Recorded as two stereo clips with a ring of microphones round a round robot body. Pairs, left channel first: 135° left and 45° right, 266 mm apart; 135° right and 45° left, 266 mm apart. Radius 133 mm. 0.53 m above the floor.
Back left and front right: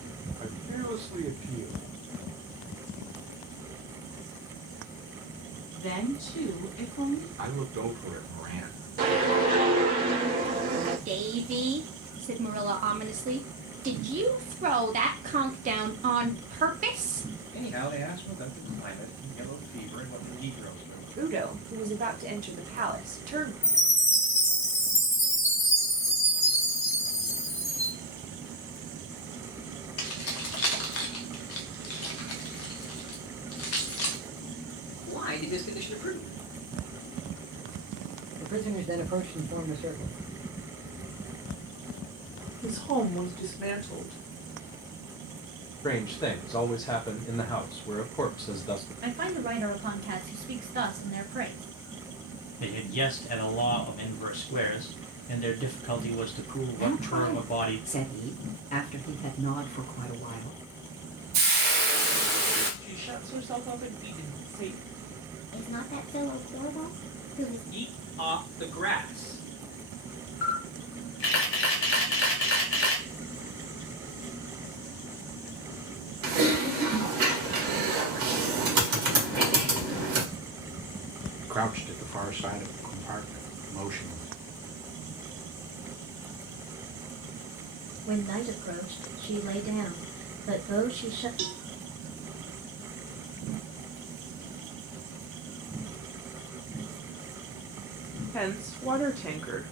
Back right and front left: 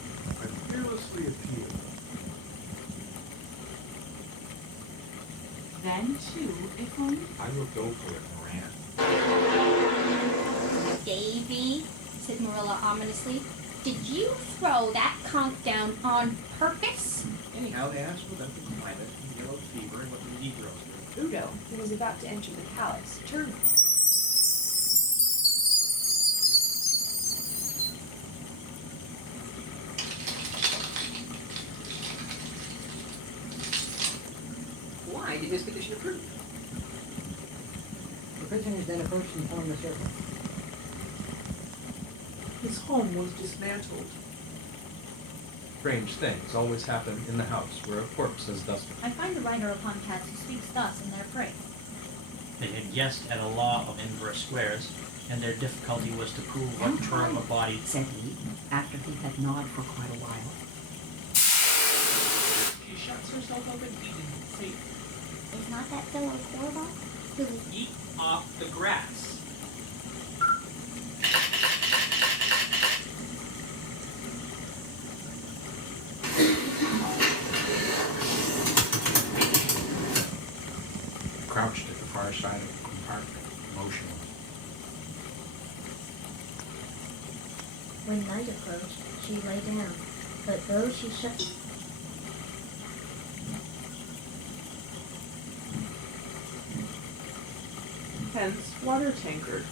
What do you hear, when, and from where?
0.4 s a man speaking: 105° right, 1.0 m
5.7 s a woman speaking: 170° left, 1.5 m
7.4 s a man speaking: 80° right, 1.2 m
9.0 s a whoosh: 105° right, 0.9 m
11.1 s a woman speaking: 10° right, 0.7 m
17.5 s a man speaking: 105° left, 1.3 m
21.2 s a woman speaking: 85° right, 0.7 m
23.6 s a chime: 160° right, 1.5 m
30.0 s keys jangling: 105° left, 0.7 m
35.1 s a man speaking: 125° left, 0.9 m
38.4 s a man speaking: 30° right, 0.8 m
42.6 s a woman speaking: 145° right, 1.5 m
45.8 s a man speaking: 155° right, 0.8 m
49.0 s a woman speaking: 70° right, 1.0 m
52.6 s a man speaking: 80° left, 1.0 m
56.8 s a woman speaking: 85° left, 0.8 m
61.3 s frying: 100° right, 0.6 m
62.8 s a woman speaking: 120° right, 1.5 m
65.5 s a woman speaking: 135° left, 0.8 m
67.7 s a man speaking: 175° right, 1.3 m
70.4 s a camera shutter: 95° left, 0.9 m
76.2 s typing on a keyboard: 55° right, 1.6 m
81.4 s a man speaking: 125° right, 1.0 m
88.1 s a woman speaking: 70° right, 1.3 m
91.4 s a cowbell: 70° right, 0.6 m
98.3 s a woman speaking: 60° left, 0.6 m